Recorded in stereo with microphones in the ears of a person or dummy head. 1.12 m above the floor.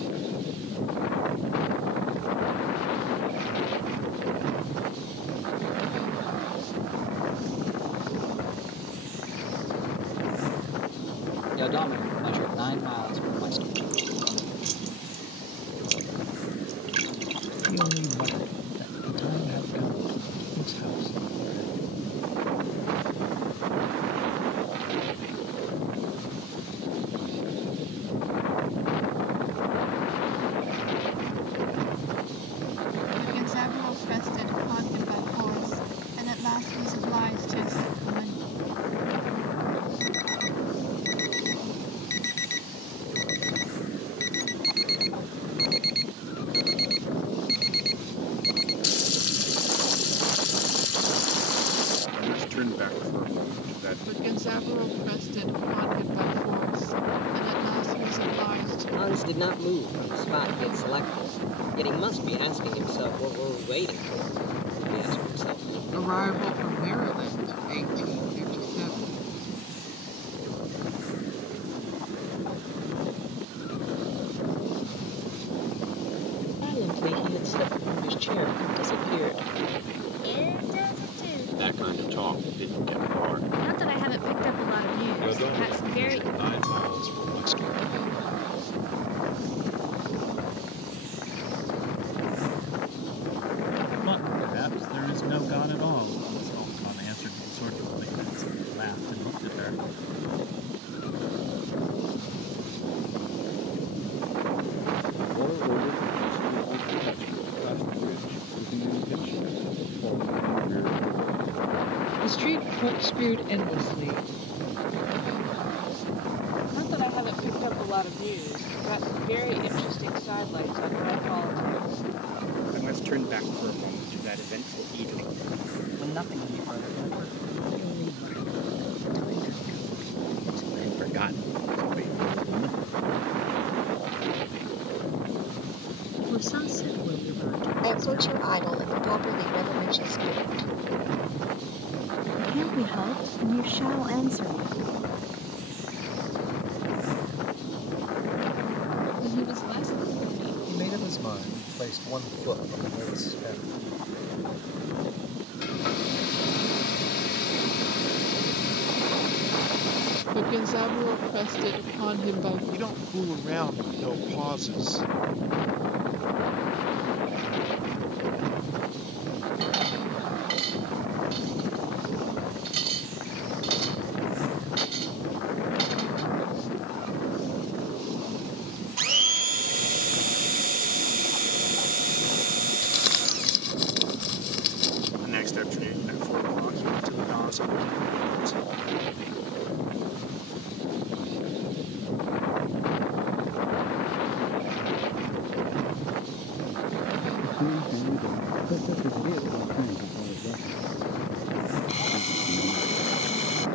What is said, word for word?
The odometer measured nine miles from my station. He only muttered that the time had come to leave his house forever. The constabulary pressed it upon him by force, and at last was obliged to accept the money. The nurse turned back for a moment, that the constabulary pressed it upon him by force, and at last he was obliged. Hans did not move from the spot he had selected, yet he must be asking himself what were we waiting for, if he asked himself anything. Arrival from Maryland, eighteen fifty-seven. Silently he had slipped from his chair and disappeared. It doesn't do. That kind of talk didn't get far. Not that I haven't picked up a lot of news. The odometer very... measured nine miles from my... But perhaps there is no God at all, Miss Holmcom answered with a sort of malignance, laughed and looked at her. Waller ordered a considerable detachment to pass the bridge with the intention of falling on the rear of the road. The street corkscrewed endlessly. Not that I haven't picked up a lot of news. Got some very interesting sidelights on high politics. I must turn back for a moment to that eventful evening, when nothing can be further from the truth. He only muttered that the time had come to leave his... I had forgotten, strange old woman. Forever. It was sunset when we arrived in Maidstone. I approach your idol in the properly reverential spirit. It can't be helped, and you shall answer me. When he was less than thirty, he made up his mind and placed one foot on the lowest step. The constabulary pressed it upon him by... You don't fool around with no pauses. The next afternoon at four o'clock he went to the palace of the King of Naples. It's the Queen family dinner, but such as it is, our friends are always welcome. Thank you, Queen.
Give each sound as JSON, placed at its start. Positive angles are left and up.
{"t": 11.6, "sound": "a man speaking", "side_deg": 25}
{"t": 13.8, "sound": "dripping", "side_deg": -35}
{"t": 17.7, "sound": "a man speaking", "side_deg": 55}
{"t": 33.2, "sound": "a woman speaking", "side_deg": -60}
{"t": 40.0, "sound": "an alarm", "side_deg": 15}
{"t": 44.6, "sound": "an alarm", "side_deg": -5}
{"t": 48.8, "sound": "frying", "side_deg": 75}
{"t": 52.2, "sound": "a man speaking", "side_deg": -65}
{"t": 54.1, "sound": "a woman speaking", "side_deg": -80}
{"t": 59.0, "sound": "a man speaking", "side_deg": 30}
{"t": 65.9, "sound": "a woman speaking", "side_deg": 0}
{"t": 76.6, "sound": "a woman speaking", "side_deg": 40}
{"t": 80.2, "sound": "a woman speaking", "side_deg": 60}
{"t": 81.6, "sound": "a man speaking", "side_deg": -25}
{"t": 83.6, "sound": "a woman speaking", "side_deg": 65}
{"t": 85.2, "sound": "a man speaking", "side_deg": 55}
{"t": 86.6, "sound": "a clink", "side_deg": 70}
{"t": 94.0, "sound": "a man speaking", "side_deg": 60}
{"t": 105.3, "sound": "a man speaking", "side_deg": 45}
{"t": 112.2, "sound": "a woman speaking", "side_deg": 35}
{"t": 116.7, "sound": "a woman speaking", "side_deg": 30}
{"t": 122.7, "sound": "a man speaking", "side_deg": -55}
{"t": 126.0, "sound": "a man speaking", "side_deg": -5}
{"t": 127.7, "sound": "a man speaking", "side_deg": 55}
{"t": 130.8, "sound": "a man speaking", "side_deg": -45}
{"t": 136.2, "sound": "a woman speaking", "side_deg": 80}
{"t": 137.8, "sound": "a woman speaking", "side_deg": 25}
{"t": 142.4, "sound": "a woman speaking", "side_deg": -10}
{"t": 149.2, "sound": "a woman speaking", "side_deg": 35}
{"t": 150.7, "sound": "a man speaking", "side_deg": 20}
{"t": 155.6, "sound": "a hair dryer", "side_deg": 55}
{"t": 160.3, "sound": "a woman speaking", "side_deg": -25}
{"t": 162.7, "sound": "a man speaking", "side_deg": -5}
{"t": 169.6, "sound": "dishes clattering", "side_deg": -35}
{"t": 179.0, "sound": "a blender", "side_deg": -45}
{"t": 182.8, "sound": "crumpling", "side_deg": 60}
{"t": 185.2, "sound": "a man speaking", "side_deg": -70}
{"t": 197.2, "sound": "a man speaking", "side_deg": 35}
{"t": 201.9, "sound": "a drill", "side_deg": 35}